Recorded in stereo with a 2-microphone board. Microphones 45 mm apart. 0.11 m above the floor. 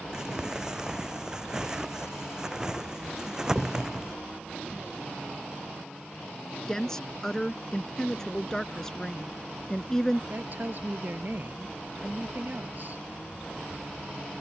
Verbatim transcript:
Dense, utter, impenetrable darkness reigned, and even... That tells me their name, and nothing else.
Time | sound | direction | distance
0.1 | crumpling | 15° right (ahead or behind) | ?
6.7 | a woman speaking | 15° left (ahead or behind) | ?
10.3 | a woman speaking | 45° right (ahead or behind) | ?